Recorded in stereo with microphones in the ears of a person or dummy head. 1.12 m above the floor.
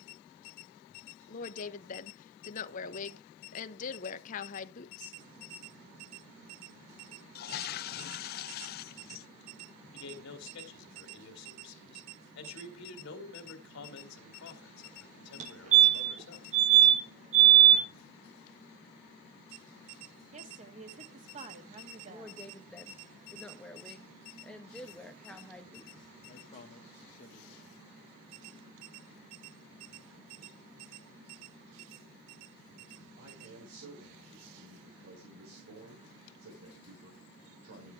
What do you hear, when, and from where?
1.3 s a woman speaking: 40° left (ahead or behind), 1.0 m
7.3 s a toilet flushing: 50° left (ahead or behind), 0.5 m
9.9 s a man speaking: 75° left (ahead or behind), 2.5 m
15.4 s a fire alarm: 45° right (ahead or behind), 2 m
20.3 s a woman speaking: 35° right (ahead or behind), 1.5 m
22.1 s a woman speaking: centre (ahead or behind), 0.9 m
26.3 s a man speaking: 45° left (ahead or behind), 1.3 m
33.2 s a man speaking: 85° right, 4.5 m